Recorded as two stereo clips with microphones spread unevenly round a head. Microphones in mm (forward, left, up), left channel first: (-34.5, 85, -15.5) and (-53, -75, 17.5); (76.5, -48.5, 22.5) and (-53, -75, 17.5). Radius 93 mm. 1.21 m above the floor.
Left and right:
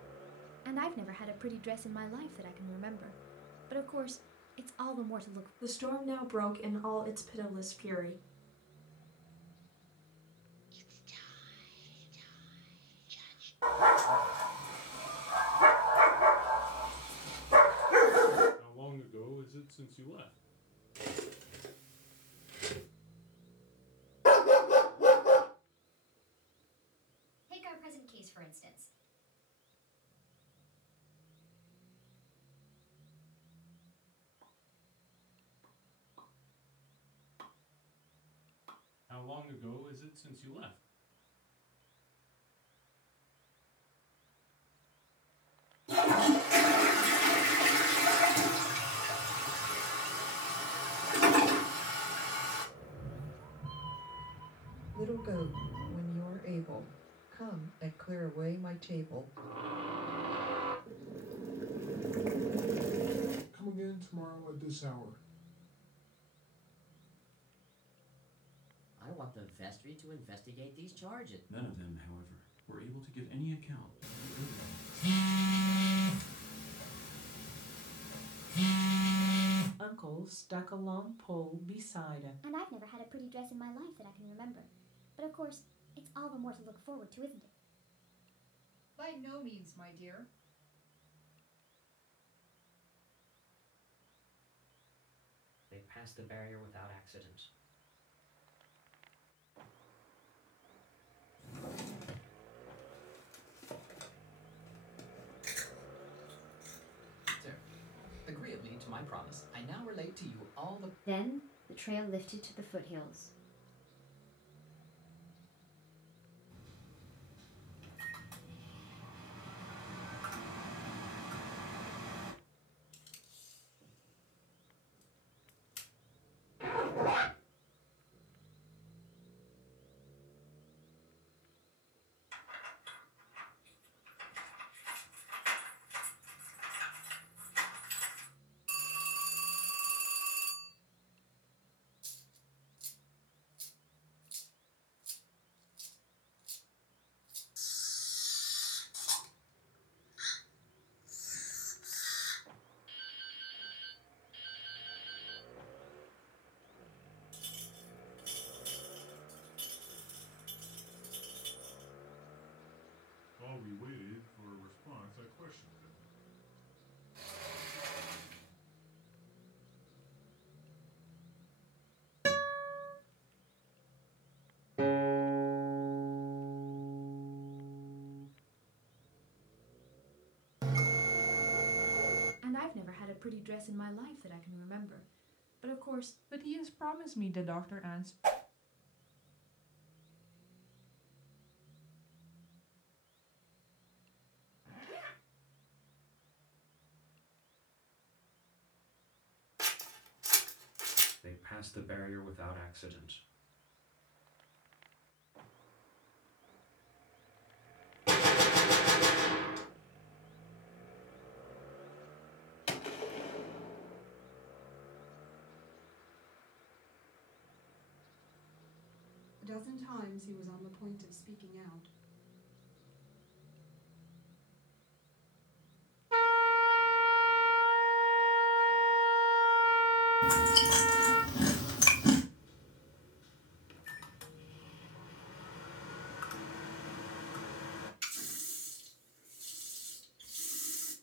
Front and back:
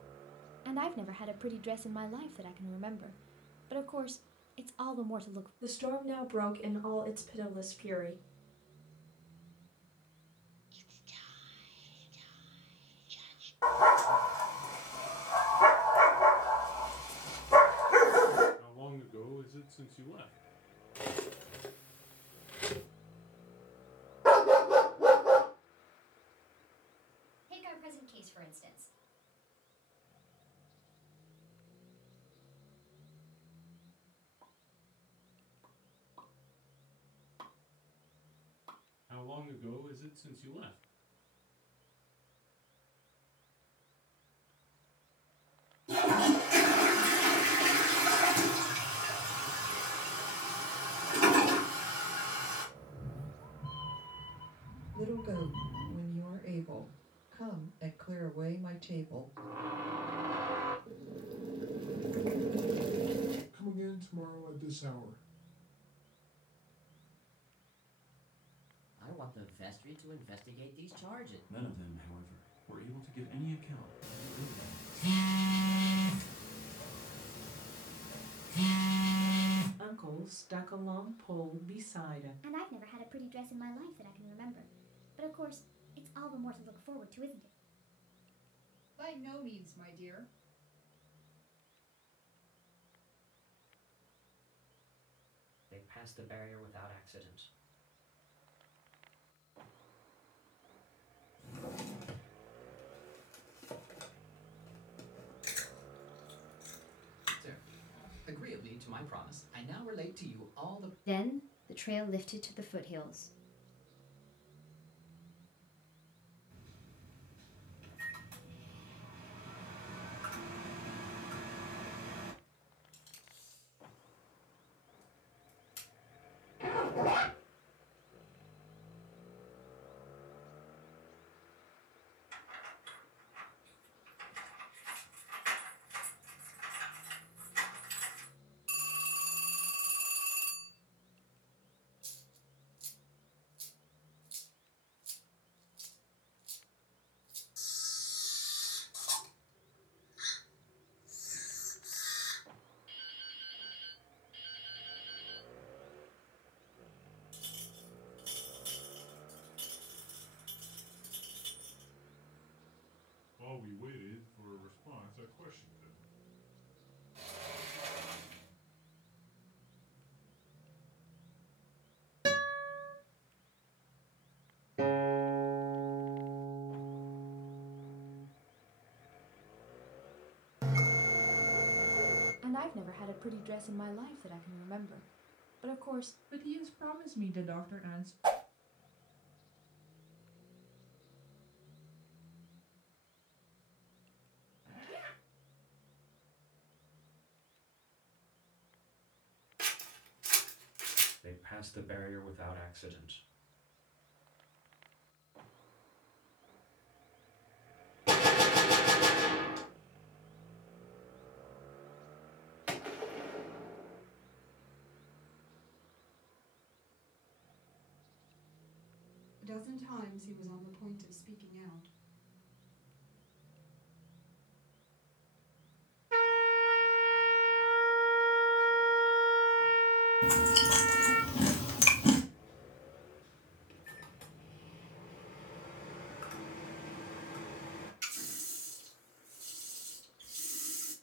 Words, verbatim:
And I've never had a pretty dress in my life that I can remember. But of course, it's all the more to look. The storm now broke in all its pitiless fury. It's time, time, judge. How long ago is it since you left? Take our present case, for instance. How long ago is it since you left? Little goat, when you are able, come and clear away my table. Come again tomorrow at this hour. I want the vestry to investigate these charges. None of them, however, were able to give any account. Uncle stuck a long pole beside him. And I've never had a pretty dress in my life that I can remember. But of course, it's all the more to look forward to, isn't it? By no means, my dear. They passed the barrier without accident. Sir, agreeably to my promise, I now relate to you all the... Then the trail lifted to the foothills. While we waited for a response, I questioned him. And I've never had a pretty dress in my life that I can remember. But of course... But he has promised me, the doctor answered. They passed the barrier without accident. A dozen times he was on the point of speaking out.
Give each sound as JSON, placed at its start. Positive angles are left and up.
{"t": 0.7, "sound": "a woman speaking", "azimuth_deg": -120, "distance_m": 0.5}
{"t": 5.6, "sound": "a woman speaking", "azimuth_deg": -170, "distance_m": 2.0}
{"t": 10.7, "sound": "whispering", "azimuth_deg": -130, "distance_m": 0.5}
{"t": 13.6, "sound": "a dog barking", "azimuth_deg": -45, "distance_m": 1.7}
{"t": 18.6, "sound": "a man speaking", "azimuth_deg": 50, "distance_m": 0.6}
{"t": 20.9, "sound": "cutlery clinking", "azimuth_deg": -65, "distance_m": 0.6}
{"t": 24.2, "sound": "a dog barking", "azimuth_deg": 105, "distance_m": 0.7}
{"t": 27.5, "sound": "a woman speaking", "azimuth_deg": -135, "distance_m": 3.5}
{"t": 34.4, "sound": "a pop", "azimuth_deg": -120, "distance_m": 1.1}
{"t": 39.1, "sound": "a man speaking", "azimuth_deg": -145, "distance_m": 4.0}
{"t": 45.9, "sound": "a toilet flushing", "azimuth_deg": -145, "distance_m": 3.0}
{"t": 52.8, "sound": "a cat meowing", "azimuth_deg": -35, "distance_m": 2.0}
{"t": 54.9, "sound": "a woman speaking", "azimuth_deg": -140, "distance_m": 4.0}
{"t": 59.4, "sound": "a squeak", "azimuth_deg": -105, "distance_m": 0.9}
{"t": 60.9, "sound": "boiling", "azimuth_deg": -140, "distance_m": 0.6}
{"t": 63.5, "sound": "a man speaking", "azimuth_deg": -135, "distance_m": 3.0}
{"t": 69.0, "sound": "a man speaking", "azimuth_deg": -170, "distance_m": 2.0}
{"t": 71.5, "sound": "a man speaking", "azimuth_deg": 45, "distance_m": 1.1}
{"t": 74.0, "sound": "a phone buzzing", "azimuth_deg": 40, "distance_m": 0.9}
{"t": 79.8, "sound": "a woman speaking", "azimuth_deg": -155, "distance_m": 1.3}
{"t": 82.4, "sound": "a woman speaking", "azimuth_deg": -165, "distance_m": 0.6}
{"t": 89.0, "sound": "a woman speaking", "azimuth_deg": -155, "distance_m": 2.0}
{"t": 95.7, "sound": "a man speaking", "azimuth_deg": -135, "distance_m": 2.0}
{"t": 101.4, "sound": "a drawer", "azimuth_deg": 5, "distance_m": 0.6}
{"t": 105.4, "sound": "chewing", "azimuth_deg": -35, "distance_m": 1.8}
{"t": 107.4, "sound": "a man speaking", "azimuth_deg": -155, "distance_m": 1.9}
{"t": 111.1, "sound": "a woman speaking", "azimuth_deg": 5, "distance_m": 0.6}
{"t": 116.5, "sound": "a microwave", "azimuth_deg": -160, "distance_m": 2.5}
{"t": 122.9, "sound": "tape being pulled", "azimuth_deg": 30, "distance_m": 1.2}
{"t": 126.6, "sound": "a zipper", "azimuth_deg": -10, "distance_m": 1.3}
{"t": 132.3, "sound": "keys jangling", "azimuth_deg": -145, "distance_m": 2.5}
{"t": 138.7, "sound": "a phone ringing", "azimuth_deg": -130, "distance_m": 1.6}
{"t": 142.0, "sound": "a dropped coin", "azimuth_deg": -135, "distance_m": 0.8}
{"t": 147.6, "sound": "a camera shutter", "azimuth_deg": 40, "distance_m": 1.3}
{"t": 152.9, "sound": "dripping", "azimuth_deg": -150, "distance_m": 2.5}
{"t": 157.3, "sound": "a clink", "azimuth_deg": -120, "distance_m": 2.0}
{"t": 163.4, "sound": "a man speaking", "azimuth_deg": -160, "distance_m": 2.5}
{"t": 167.2, "sound": "a sliding door", "azimuth_deg": -130, "distance_m": 0.9}
{"t": 172.2, "sound": "a guitar", "azimuth_deg": -135, "distance_m": 1.1}
{"t": 174.8, "sound": "a guitar", "azimuth_deg": -165, "distance_m": 3.5}
{"t": 180.6, "sound": "a bell", "azimuth_deg": -115, "distance_m": 0.5}
{"t": 182.4, "sound": "a woman speaking", "azimuth_deg": -110, "distance_m": 1.0}
{"t": 186.3, "sound": "a woman speaking", "azimuth_deg": 170, "distance_m": 0.9}
{"t": 188.2, "sound": "a whoosh", "azimuth_deg": -135, "distance_m": 0.6}
{"t": 194.7, "sound": "a zipper", "azimuth_deg": -145, "distance_m": 1.2}
{"t": 199.6, "sound": "scissors", "azimuth_deg": -165, "distance_m": 0.9}
{"t": 201.2, "sound": "a man speaking", "azimuth_deg": -160, "distance_m": 3.5}
{"t": 208.1, "sound": "a gunshot", "azimuth_deg": -135, "distance_m": 3.0}
{"t": 212.7, "sound": "a gunshot", "azimuth_deg": 115, "distance_m": 0.7}
{"t": 219.4, "sound": "a woman speaking", "azimuth_deg": -160, "distance_m": 3.5}
{"t": 226.1, "sound": "a trumpet", "azimuth_deg": -150, "distance_m": 0.8}
{"t": 230.2, "sound": "chewing", "azimuth_deg": 10, "distance_m": 0.7}
{"t": 232.3, "sound": "a microwave", "azimuth_deg": 60, "distance_m": 0.6}
{"t": 238.0, "sound": "a running tap", "azimuth_deg": -155, "distance_m": 3.0}